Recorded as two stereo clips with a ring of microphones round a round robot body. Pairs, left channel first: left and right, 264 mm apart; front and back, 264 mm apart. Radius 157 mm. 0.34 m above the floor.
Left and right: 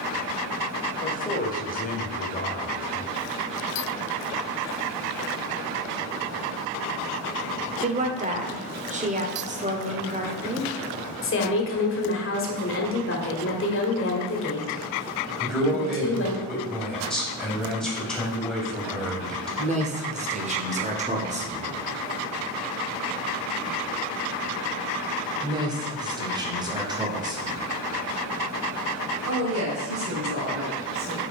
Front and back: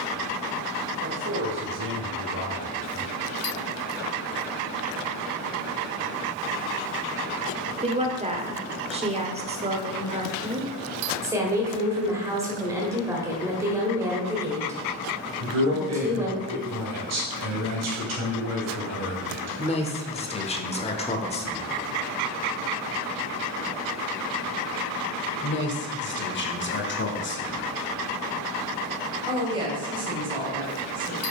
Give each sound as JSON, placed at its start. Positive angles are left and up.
{"t": 1.0, "sound": "a man speaking", "azimuth_deg": 145, "distance_m": 1.5}
{"t": 7.8, "sound": "a woman speaking", "azimuth_deg": -130, "distance_m": 1.1}
{"t": 11.2, "sound": "a woman speaking", "azimuth_deg": 105, "distance_m": 1.4}
{"t": 15.4, "sound": "a man speaking", "azimuth_deg": 180, "distance_m": 3.0}
{"t": 19.6, "sound": "a man speaking", "azimuth_deg": -50, "distance_m": 1.0}
{"t": 25.4, "sound": "a man speaking", "azimuth_deg": -20, "distance_m": 1.2}
{"t": 29.3, "sound": "a woman speaking", "azimuth_deg": -110, "distance_m": 2.5}